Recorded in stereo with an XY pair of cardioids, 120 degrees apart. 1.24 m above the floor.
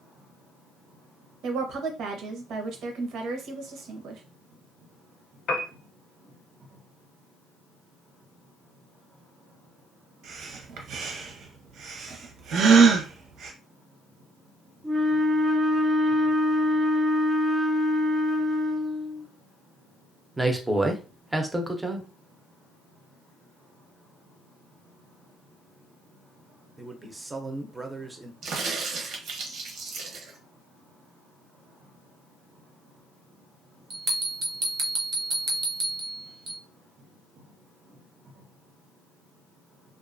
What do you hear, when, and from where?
1.4 s a woman speaking: 65° right, 0.8 m
5.5 s a piano: 55° left, 0.6 m
10.2 s breathing: 65° right, 0.9 m
12.5 s a gasp: 60° right, 0.8 m
14.8 s a flute: 25° right, 0.7 m
20.4 s a man speaking: 10° right, 0.6 m
26.8 s a man speaking: 20° right, 0.7 m
28.4 s a crack: 65° right, 0.9 m
33.9 s a bell: 50° right, 0.8 m